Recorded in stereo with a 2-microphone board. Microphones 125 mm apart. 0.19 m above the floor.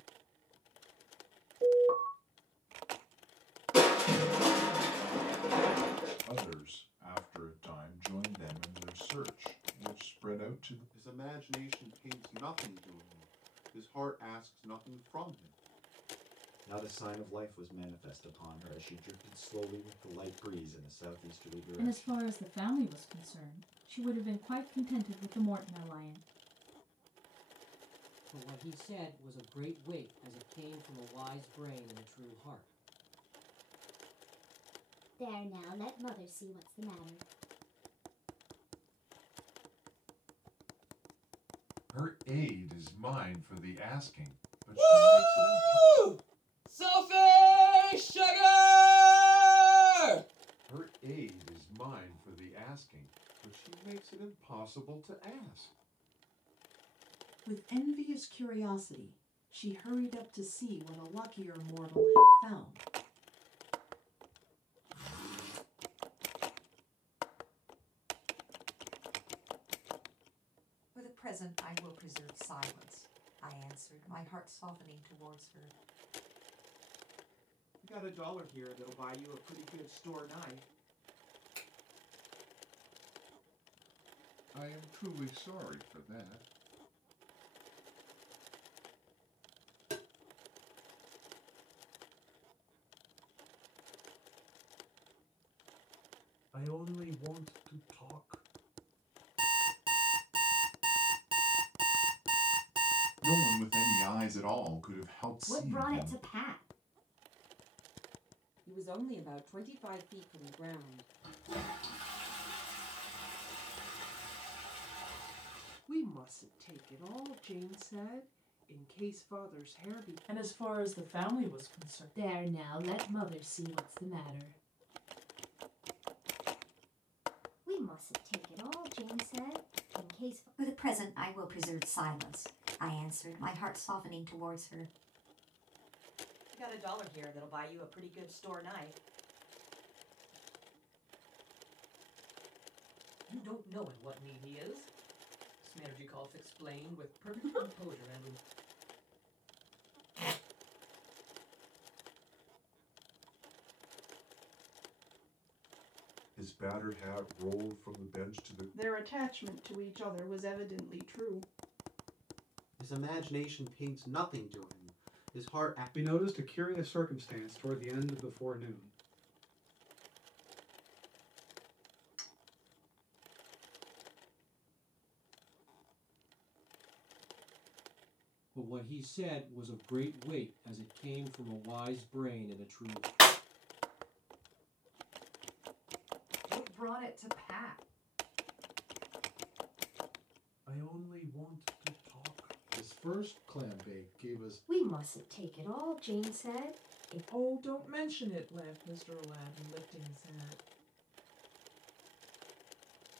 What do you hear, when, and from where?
1.6 s an alarm: 35° right (ahead or behind), 1.5 m
3.7 s crushing: 10° right (ahead or behind), 1.0 m
6.2 s a man speaking: 20° right (ahead or behind), 1.5 m
10.9 s a man speaking: 10° right (ahead or behind), 1.3 m
16.7 s a man speaking: 40° left (ahead or behind), 1.3 m
21.8 s a woman speaking: 30° right (ahead or behind), 2 m
28.3 s a man speaking: 35° left (ahead or behind), 1.8 m
35.2 s a woman speaking: 35° left (ahead or behind), 1.7 m
41.9 s a man speaking: 15° right (ahead or behind), 1.9 m
44.8 s a shout: 25° right (ahead or behind), 1.6 m
50.7 s a man speaking: 25° right (ahead or behind), 1.3 m
57.5 s a woman speaking: 20° left (ahead or behind), 1.8 m
62.0 s an alarm: 45° left (ahead or behind), 1.2 m
64.9 s a zipper: 35° left (ahead or behind), 1.5 m
71.0 s a woman speaking: 20° left (ahead or behind), 1.3 m
77.8 s a man speaking: 25° left (ahead or behind), 1.1 m
81.5 s a finger snap: 35° left (ahead or behind), 1.0 m
84.5 s a man speaking: 30° right (ahead or behind), 1.9 m
89.9 s tapping: 80° right, 0.5 m
96.5 s a man speaking: 10° left (ahead or behind), 1.5 m
99.4 s an alarm clock: 50° right (ahead or behind), 0.7 m
103.2 s a man speaking: 5° right (ahead or behind), 1.0 m
105.5 s a woman speaking: 15° left (ahead or behind), 1.8 m
108.7 s a woman speaking: 20° left (ahead or behind), 1.0 m
111.2 s a toilet flushing: 55° left (ahead or behind), 1.1 m
115.9 s a woman speaking: 15° left (ahead or behind), 2 m
120.3 s a woman speaking: 15° right (ahead or behind), 1.0 m
122.2 s a woman speaking: 35° right (ahead or behind), 1.7 m
127.7 s a woman speaking: 30° right (ahead or behind), 1.4 m
130.6 s a woman speaking: 20° left (ahead or behind), 1.8 m
136.5 s a man speaking: 10° right (ahead or behind), 1.3 m
143.3 s a man speaking: 10° right (ahead or behind), 1.1 m
147.3 s a giggle: 30° right (ahead or behind), 0.7 m
150.2 s tape being pulled: 10° left (ahead or behind), 0.6 m
156.4 s a man speaking: 5° left (ahead or behind), 1.8 m
158.7 s a woman speaking: 15° right (ahead or behind), 1.0 m
162.8 s a man speaking: 40° left (ahead or behind), 1.3 m
165.9 s a man speaking: 5° right (ahead or behind), 1.3 m
172.2 s a clink: 15° right (ahead or behind), 1.1 m
178.6 s a man speaking: 35° right (ahead or behind), 1.9 m
183.2 s breaking glass: 10° left (ahead or behind), 1.6 m
186.5 s a woman speaking: 10° left (ahead or behind), 1.5 m
190.7 s a man speaking: 25° right (ahead or behind), 1.9 m
192.8 s a man speaking: 35° left (ahead or behind), 1.6 m
194.7 s a woman speaking: 10° right (ahead or behind), 1.5 m
197.3 s a woman speaking: 30° right (ahead or behind), 1.9 m